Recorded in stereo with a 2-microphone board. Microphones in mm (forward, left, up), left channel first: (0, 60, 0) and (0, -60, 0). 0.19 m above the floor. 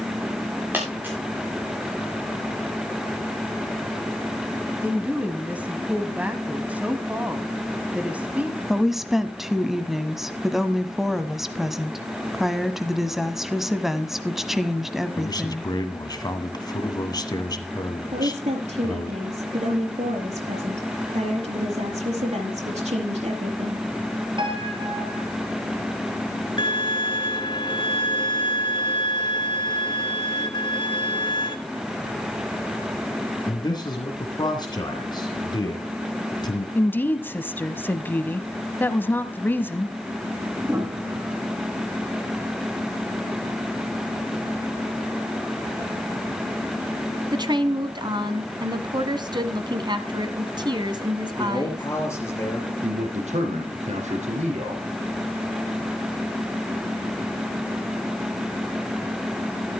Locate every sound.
0.7 s a dropped coin: 15° right (ahead or behind), 7 m
4.8 s a woman speaking: 15° right (ahead or behind), 1.2 m
8.7 s a woman speaking: centre (ahead or behind), 1.1 m
15.2 s a man speaking: 35° left (ahead or behind), 1.7 m
18.1 s a woman speaking: 70° right (ahead or behind), 5.5 m
24.4 s a piano: 45° right (ahead or behind), 3 m
26.6 s a violin: 40° left (ahead or behind), 1.1 m
33.5 s a man speaking: 35° left (ahead or behind), 2.5 m
36.8 s a woman speaking: 15° left (ahead or behind), 1.0 m
40.6 s a piano: 20° right (ahead or behind), 2.5 m
47.3 s a woman speaking: 40° right (ahead or behind), 1.3 m
51.4 s a man speaking: 20° left (ahead or behind), 5.5 m
52.8 s a man speaking: 75° right (ahead or behind), 5 m